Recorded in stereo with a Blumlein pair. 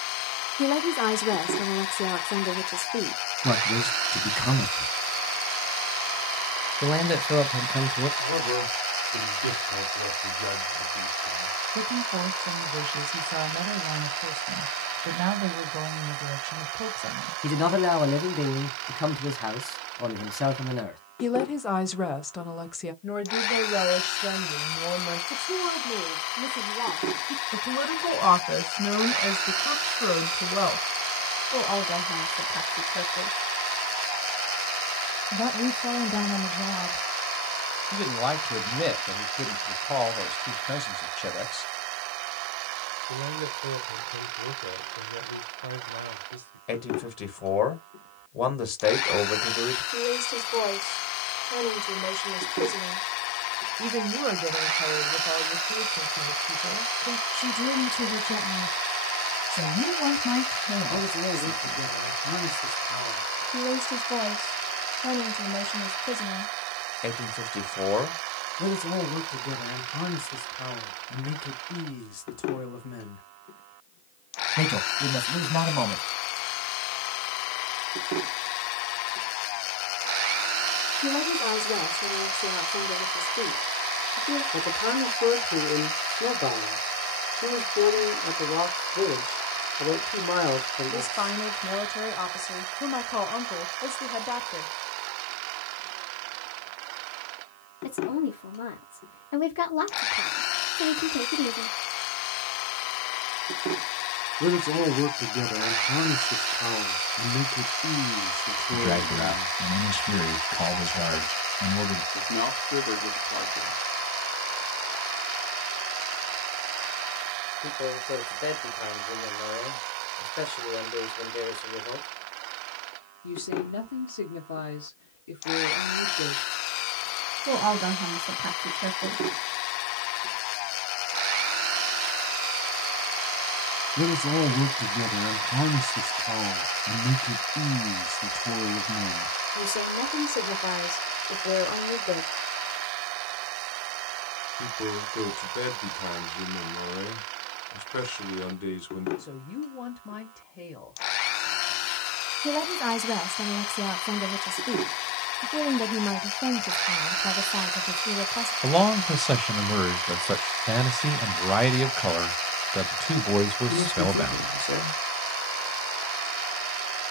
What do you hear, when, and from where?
0.6 s a woman speaking: 40° left, 0.6 m
3.4 s a man speaking: 15° left, 0.8 m
6.8 s a man speaking: 5° left, 0.6 m
8.2 s a man speaking: 65° left, 0.9 m
11.8 s a woman speaking: 50° right, 0.6 m
17.4 s a man speaking: 20° left, 0.8 m
21.2 s a woman speaking: 20° left, 0.7 m
23.0 s a woman speaking: 40° left, 1.0 m
25.3 s a woman speaking: 35° left, 0.6 m
27.5 s a woman speaking: 30° left, 1.0 m
31.5 s a woman speaking: 35° left, 1.0 m
35.3 s a woman speaking: 10° left, 0.7 m
37.9 s a man speaking: 20° left, 0.7 m
43.1 s a man speaking: 70° right, 0.5 m
46.7 s a man speaking: 45° left, 0.9 m
49.9 s a woman speaking: 50° left, 0.9 m
53.8 s a woman speaking: 40° right, 0.5 m
57.3 s a woman speaking: 30° left, 1.0 m
59.5 s a woman speaking: 35° left, 1.1 m
60.9 s a man speaking: 55° left, 1.0 m
63.5 s a woman speaking: 20° left, 0.8 m
67.0 s a man speaking: 30° left, 0.7 m
68.6 s a man speaking: 45° left, 1.0 m
74.6 s a man speaking: 35° left, 1.1 m
81.0 s a woman speaking: 55° left, 0.8 m
84.5 s a man speaking: 50° left, 0.8 m
90.9 s a woman speaking: 30° left, 0.8 m
97.8 s a woman speaking: 60° left, 0.7 m
104.4 s a man speaking: 40° left, 0.6 m
108.7 s a man speaking: 40° left, 1.0 m
112.1 s a man speaking: 65° left, 0.7 m
117.6 s a man speaking: 50° left, 0.8 m
123.2 s a woman speaking: 70° left, 0.7 m
127.5 s a woman speaking: 45° right, 0.6 m
134.0 s a man speaking: 15° left, 0.7 m
139.6 s a woman speaking: 55° left, 0.9 m
144.6 s a man speaking: 55° left, 1.0 m
149.2 s a woman speaking: 35° left, 0.8 m
152.4 s a woman speaking: 5° left, 0.7 m
158.6 s a man speaking: straight ahead, 0.6 m
163.7 s a man speaking: 65° left, 0.8 m